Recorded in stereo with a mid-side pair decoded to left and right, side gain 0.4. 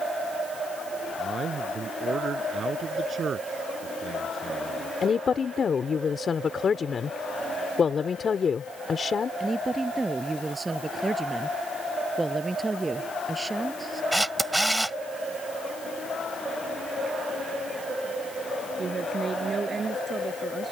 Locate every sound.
1.2 s a man speaking: 55° right
5.0 s a woman speaking: 45° left
9.4 s a woman speaking: 25° right
14.1 s a camera shutter: 15° right
18.8 s a woman speaking: 40° right